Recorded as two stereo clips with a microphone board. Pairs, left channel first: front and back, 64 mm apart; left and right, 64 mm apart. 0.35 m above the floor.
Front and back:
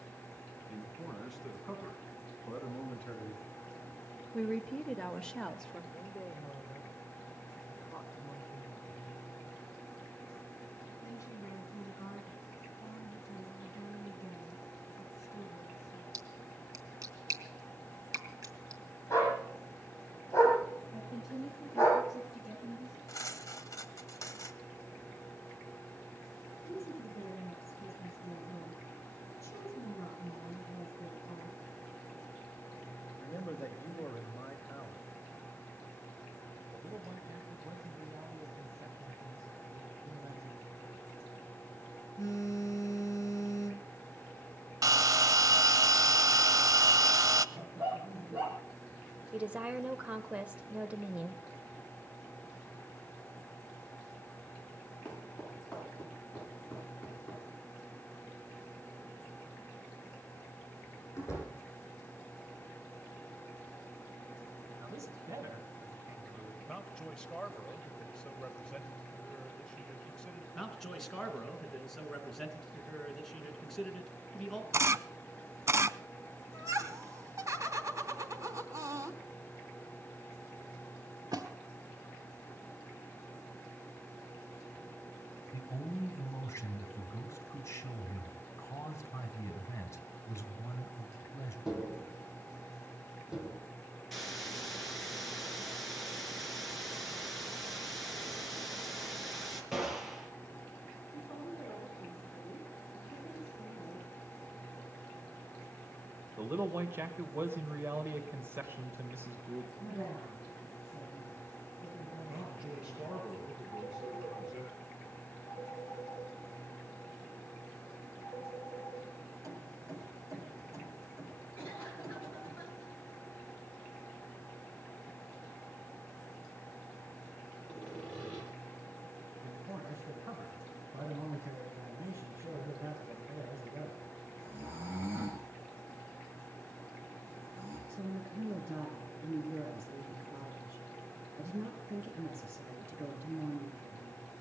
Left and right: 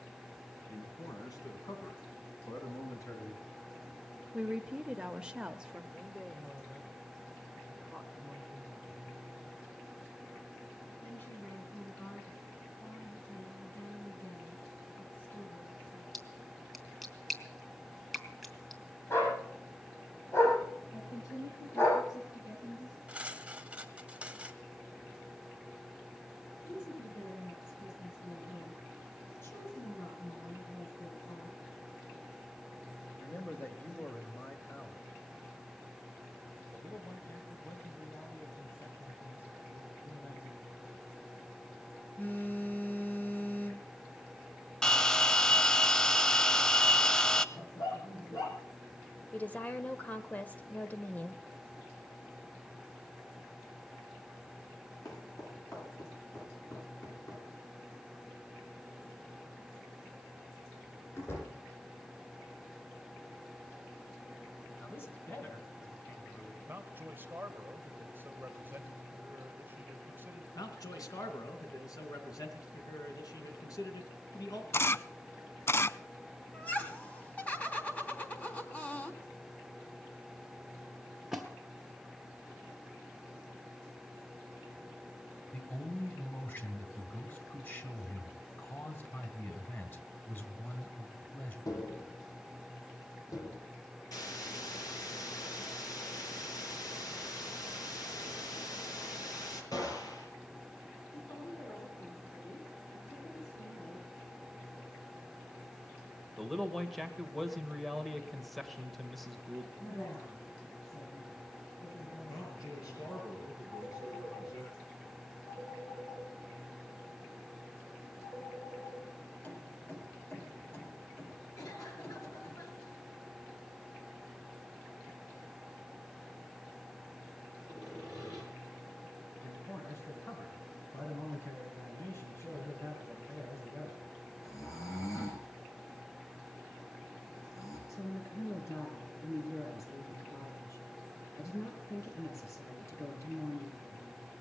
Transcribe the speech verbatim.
in the corners for the cover, but a momentary... We repeated our shouts for... Remember that you are in my power. The little white act of what in reality has been set by us. We desire no conquest, no dominion. Mountjoy Scarborough had been so represented to her that she had considered Mountjoy Scarborough had been so represented to her that she had considered it to be altered. The only emotion that the ghost could show him, caused by the event, was one of pleasure. The little white jacket was in reality a concession to Missus Gould. The corners were covered by the momentary examination showed that that was okay as it goes. So when Camilla died and the year I was leaving college, I did not think it necessary to go into mourning for her.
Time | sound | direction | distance
0.7 | a man speaking | 90° left | 3 m
4.3 | a woman speaking | 55° right | 1.1 m
5.9 | a woman speaking | 15° left | 1.5 m
11.0 | a woman speaking | 40° left | 4.5 m
16.1 | a splash | 175° left | 3 m
19.1 | a dog barking | 45° left | 6.5 m
20.9 | a woman speaking | 95° left | 3 m
23.1 | cutlery clinking | 20° right | 1.0 m
26.6 | a woman speaking | 45° left | 8 m
33.2 | a man speaking | 40° left | 1.5 m
36.7 | a man speaking | 135° left | 2 m
42.2 | a phone buzzing | 30° left | 3 m
44.8 | a bell | 170° left | 0.7 m
47.5 | a dog barking | 115° left | 4 m
49.3 | a woman speaking | 130° left | 0.9 m
55.0 | footsteps | 70° left | 9 m
61.2 | a door slam | 45° left | 9 m
64.8 | a man speaking | 140° left | 2.5 m
66.7 | a man speaking | 80° right | 1.6 m
70.5 | a man speaking | 80° left | 3 m
74.7 | a camera shutter | 135° left | 0.5 m
76.5 | laughter | 150° left | 3 m
81.3 | a splash | straight behind | 1.9 m
85.5 | a man speaking | 40° left | 3 m
91.7 | tapping | 100° left | 2.5 m
94.1 | a hiss | 85° left | 4.5 m
99.7 | a gunshot | 95° left | 3.5 m
101.1 | a woman speaking | 55° left | 4.5 m
106.4 | a man speaking | straight behind | 1.6 m
109.8 | a woman speaking | 50° left | 10 m
112.3 | a man speaking | 110° left | 6.5 m
113.7 | a phone ringing | 60° left | 9.5 m
119.4 | keys jangling | 150° left | 5 m
121.6 | a cough | 65° left | 7 m
127.7 | sawing | 70° left | 10 m
129.4 | a man speaking | 135° left | 3.5 m
134.4 | snoring | 125° left | 6 m
137.9 | a woman speaking | 130° left | 5 m